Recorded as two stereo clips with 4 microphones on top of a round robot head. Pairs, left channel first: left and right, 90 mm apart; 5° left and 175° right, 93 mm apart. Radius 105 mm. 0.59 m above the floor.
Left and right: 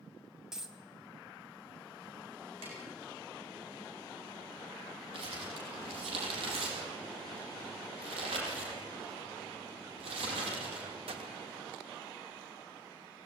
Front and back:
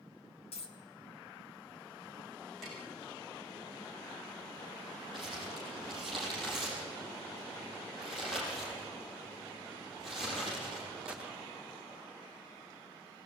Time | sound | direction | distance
0.5 | a dropped coin | 5° right | 2.0 m
2.6 | tapping | 85° right | 7.5 m
5.1 | crumpling | 85° right | 6.5 m
11.1 | a gunshot | 95° right | 2.5 m